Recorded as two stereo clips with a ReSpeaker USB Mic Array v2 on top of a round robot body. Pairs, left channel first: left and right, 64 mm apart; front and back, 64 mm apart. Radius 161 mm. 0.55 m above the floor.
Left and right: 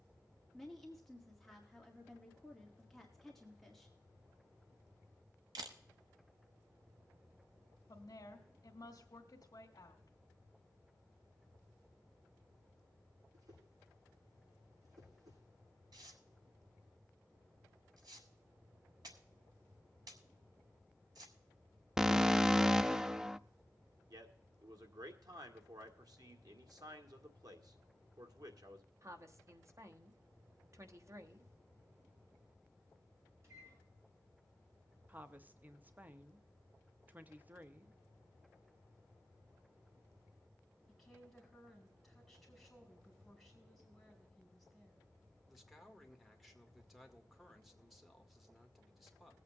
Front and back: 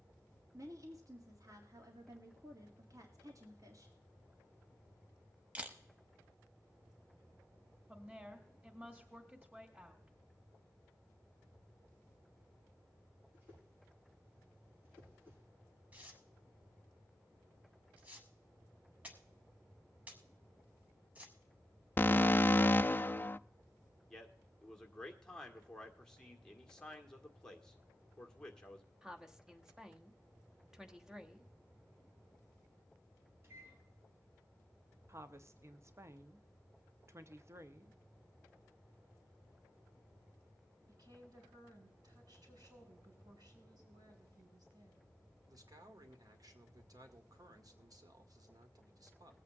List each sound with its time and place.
0.5 s a woman speaking: straight behind, 2 m
5.5 s a camera shutter: 110° right, 0.8 m
7.9 s a woman speaking: 115° left, 2 m
13.3 s a whoosh: 115° right, 7.5 m
15.9 s tearing paper: 110° right, 0.7 m
22.0 s an alarm: 15° right, 0.6 m
24.1 s a man speaking: 80° right, 1.9 m
29.0 s a woman speaking: 105° right, 1.4 m
33.4 s a microwave: 130° right, 4 m
35.1 s a woman speaking: 145° right, 0.9 m
40.9 s a woman speaking: straight behind, 5 m
45.5 s a man speaking: 175° right, 2 m